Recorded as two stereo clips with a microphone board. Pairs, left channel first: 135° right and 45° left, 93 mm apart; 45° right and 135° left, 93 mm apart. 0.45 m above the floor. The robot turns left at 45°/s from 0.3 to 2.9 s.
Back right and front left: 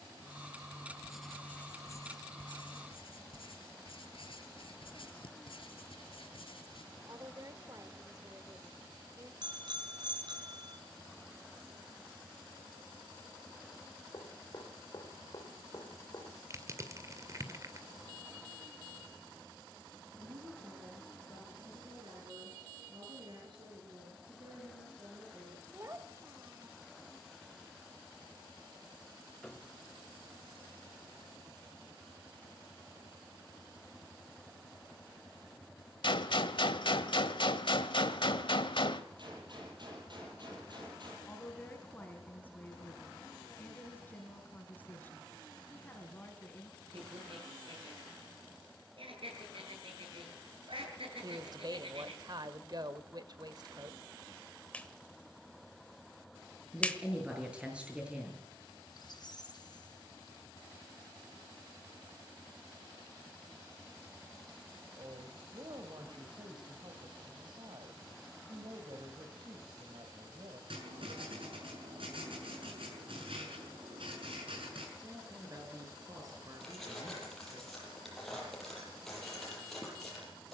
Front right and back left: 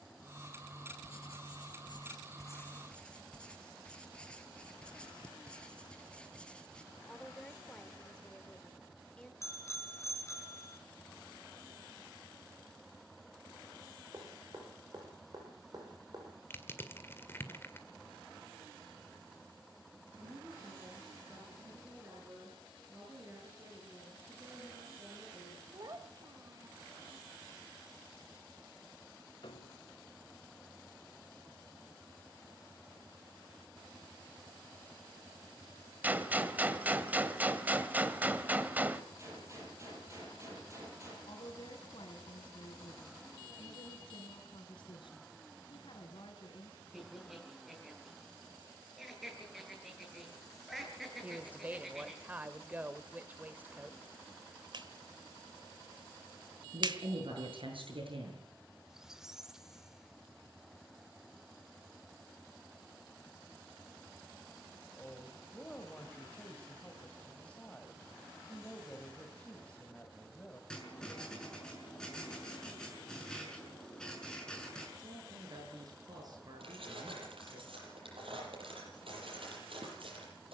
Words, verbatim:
Although very quiet in his little village, and although very quiet in his little village, and in his general conversation, he had a larger instinctive He was debating what tie would go with which waistcoat. And if anybody attempts to get in, Oh, we are wanting please to help us get inside. We know better than keeps in that hotel. Don't think that these prosper people.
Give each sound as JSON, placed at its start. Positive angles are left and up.
{"t": 1.0, "sound": "writing", "azimuth_deg": -40, "distance_m": 1.6}
{"t": 7.1, "sound": "a woman speaking", "azimuth_deg": 30, "distance_m": 1.8}
{"t": 9.4, "sound": "a bicycle bell", "azimuth_deg": 10, "distance_m": 3.0}
{"t": 14.1, "sound": "dripping", "azimuth_deg": 175, "distance_m": 6.5}
{"t": 16.5, "sound": "crushing", "azimuth_deg": 10, "distance_m": 1.9}
{"t": 20.2, "sound": "a woman speaking", "azimuth_deg": 75, "distance_m": 8.0}
{"t": 25.7, "sound": "a child speaking", "azimuth_deg": 100, "distance_m": 1.1}
{"t": 29.4, "sound": "a piano", "azimuth_deg": -55, "distance_m": 0.8}
{"t": 36.0, "sound": "a gunshot", "azimuth_deg": -155, "distance_m": 1.2}
{"t": 39.2, "sound": "a gunshot", "azimuth_deg": 80, "distance_m": 8.5}
{"t": 41.2, "sound": "a woman speaking", "azimuth_deg": -65, "distance_m": 4.0}
{"t": 46.9, "sound": "laughter", "azimuth_deg": 45, "distance_m": 8.5}
{"t": 51.2, "sound": "a man speaking", "azimuth_deg": 65, "distance_m": 1.5}
{"t": 54.7, "sound": "a clap", "azimuth_deg": 150, "distance_m": 1.5}
{"t": 56.7, "sound": "a woman speaking", "azimuth_deg": 125, "distance_m": 8.0}
{"t": 58.9, "sound": "a squeak", "azimuth_deg": -140, "distance_m": 0.9}
{"t": 65.0, "sound": "a woman speaking", "azimuth_deg": 30, "distance_m": 2.5}
{"t": 70.7, "sound": "writing", "azimuth_deg": 35, "distance_m": 6.5}
{"t": 75.0, "sound": "a man speaking", "azimuth_deg": 95, "distance_m": 8.0}
{"t": 76.6, "sound": "keys jangling", "azimuth_deg": 140, "distance_m": 8.0}